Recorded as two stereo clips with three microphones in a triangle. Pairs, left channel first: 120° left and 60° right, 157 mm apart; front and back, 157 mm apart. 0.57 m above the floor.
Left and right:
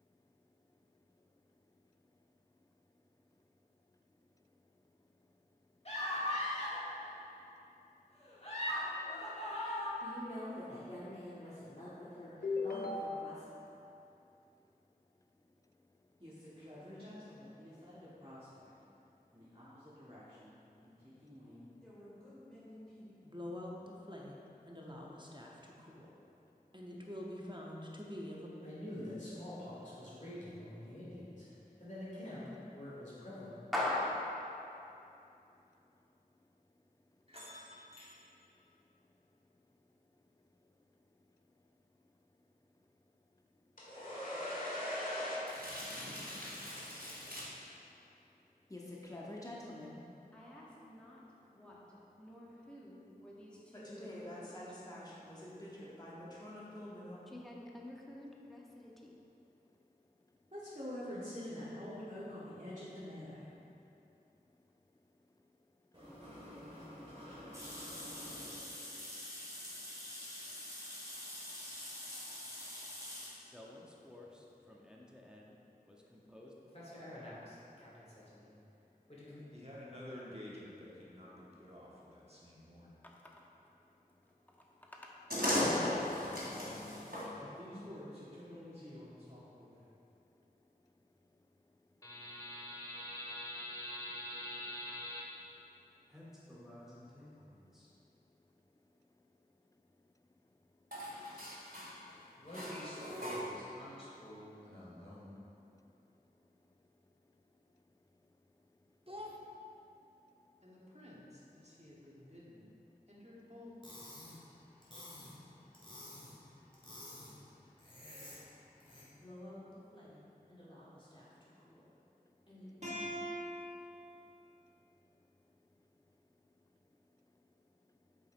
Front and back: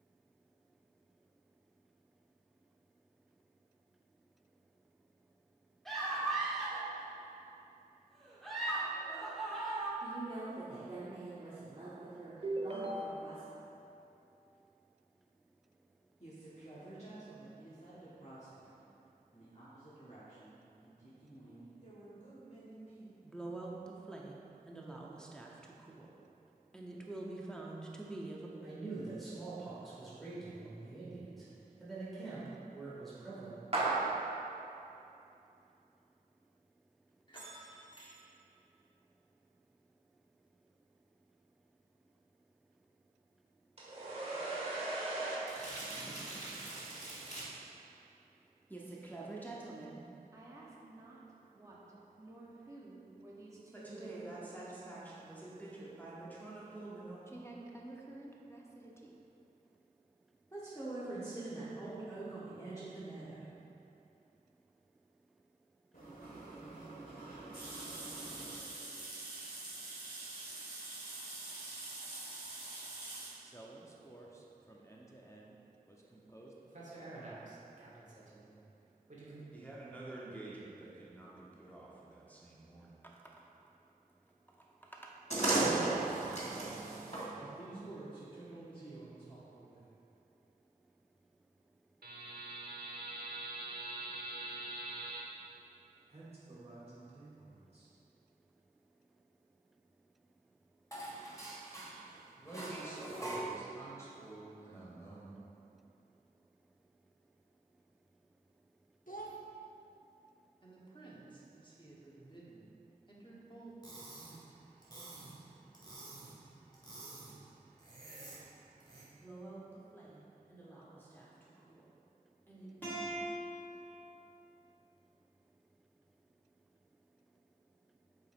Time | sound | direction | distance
5.8 | a scream | 85° left | 1.6 m
10.0 | a woman speaking | 135° left | 1.2 m
12.4 | a ringtone | 135° left | 0.5 m
16.2 | a woman speaking | 20° right | 1.2 m
17.6 | a man speaking | 20° right | 1.2 m
21.8 | a woman speaking | 35° left | 2.5 m
23.2 | a woman speaking | 80° right | 0.7 m
28.6 | a man speaking | 90° left | 1.9 m
33.7 | a clap | 150° right | 1.1 m
37.3 | a bell | 40° right | 1.4 m
43.8 | a hair dryer | 135° left | 1.8 m
45.5 | crumpling | 40° right | 2.5 m
48.7 | a woman speaking | 65° left | 0.7 m
50.3 | a woman speaking | 170° right | 1.0 m
53.7 | a woman speaking | 70° left | 1.4 m
57.3 | a woman speaking | 30° left | 0.6 m
60.5 | a woman speaking | 65° right | 1.2 m
65.9 | writing | 5° right | 2.5 m
67.5 | a running tap | 10° left | 1.8 m
73.4 | a man speaking | 10° left | 0.7 m
76.7 | a man speaking | 160° left | 1.7 m
79.5 | a man speaking | 75° right | 1.2 m
83.0 | a running tap | 55° left | 0.6 m
85.3 | a door slam | 45° right | 2.5 m
87.4 | a man speaking | 40° right | 1.0 m
92.0 | a buzzer | 170° right | 0.8 m
96.1 | a man speaking | 145° right | 1.9 m
100.9 | dishes clattering | 70° right | 1.7 m
102.4 | a man speaking | 70° left | 2 m
109.1 | a child speaking | 10° right | 0.8 m
110.6 | a woman speaking | 45° right | 1.2 m
113.8 | cutlery clinking | 60° left | 1.8 m
119.1 | a woman speaking | 70° left | 1.8 m
122.8 | a guitar | 75° right | 1.8 m